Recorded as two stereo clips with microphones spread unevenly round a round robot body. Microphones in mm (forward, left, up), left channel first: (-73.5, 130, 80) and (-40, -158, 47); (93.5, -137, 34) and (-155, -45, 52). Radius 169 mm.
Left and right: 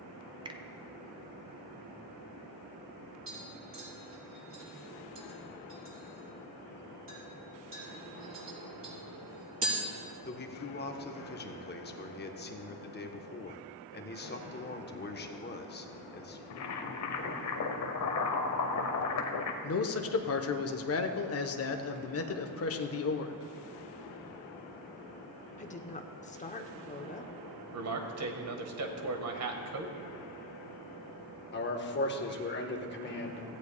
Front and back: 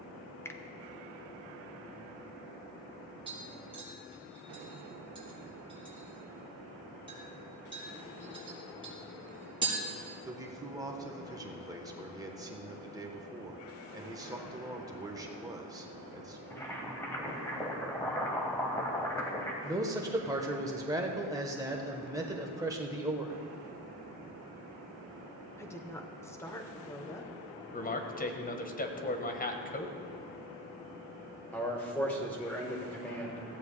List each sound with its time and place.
0.5 s a finger snap: 75° right, 0.9 m
3.3 s tapping: 130° right, 4.5 m
10.2 s a man speaking: 90° left, 1.0 m
16.5 s boiling: 60° left, 0.9 m
19.6 s a man speaking: 80° left, 1.0 m
25.6 s a woman speaking: 45° left, 0.9 m
27.7 s a man speaking: 75° right, 1.6 m
31.5 s a man speaking: 55° left, 1.2 m